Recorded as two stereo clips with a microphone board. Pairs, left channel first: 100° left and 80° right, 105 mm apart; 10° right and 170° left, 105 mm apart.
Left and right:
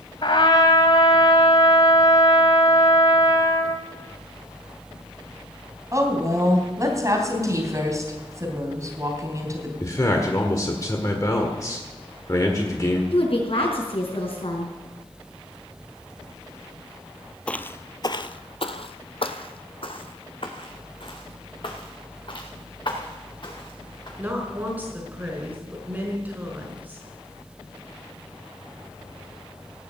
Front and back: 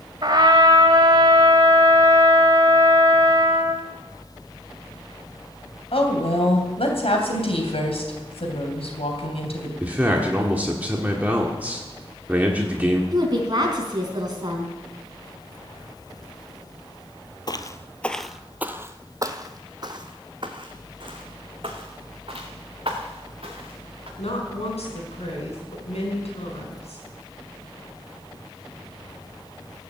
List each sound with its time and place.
0.2 s a trumpet: 130° left, 1.4 m
5.9 s a woman speaking: 25° right, 3 m
9.8 s a man speaking: 110° left, 1.5 m
13.1 s a woman speaking: 125° left, 4 m
17.5 s footsteps: 20° left, 0.7 m; by 24.1 s 140° left, 4.5 m
24.2 s a woman speaking: 5° right, 5 m